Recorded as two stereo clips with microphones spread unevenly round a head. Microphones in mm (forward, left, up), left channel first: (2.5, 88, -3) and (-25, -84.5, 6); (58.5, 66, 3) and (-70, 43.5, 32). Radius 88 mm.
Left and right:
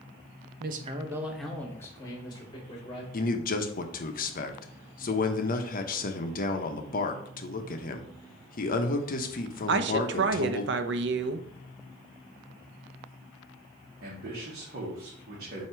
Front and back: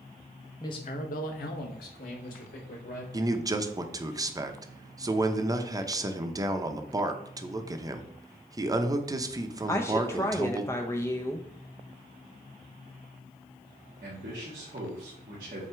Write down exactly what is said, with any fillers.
Miss Arabella Allen, exclaimed Mister Pickwick right. He knew just what to expect, so when the nuthatch set him down on the bark to look at him, he unhooked his feet from the I bark and tumbled... I should try it if I were you. Ambitious hopes, which had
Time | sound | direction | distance
0.6 | a man speaking | 60° right | 0.7 m
3.1 | a man speaking | 125° left | 0.9 m
9.7 | a woman speaking | 65° right | 0.6 m
14.0 | a man speaking | 130° right | 1.8 m